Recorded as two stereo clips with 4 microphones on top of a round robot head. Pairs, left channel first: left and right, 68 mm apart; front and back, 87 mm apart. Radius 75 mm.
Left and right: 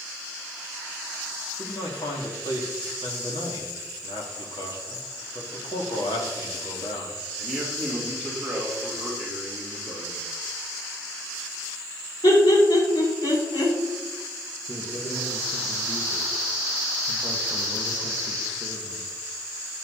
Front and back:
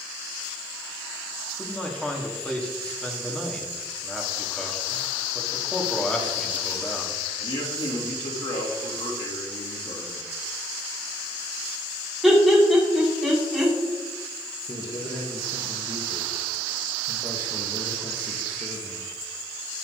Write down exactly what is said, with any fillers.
Couldn't I find a place to spend the night? asked Lucasta, but the corporal asked me to go down. In the afternoon, he took her out for her airing in the garden. There was evidently something deeper, some place where the little country disturbed me.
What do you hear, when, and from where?
1.6 s a man speaking: 75° left, 2.5 m
7.4 s a man speaking: straight ahead, 4 m
12.2 s laughter: 90° left, 5.5 m
14.7 s a man speaking: 45° left, 1.9 m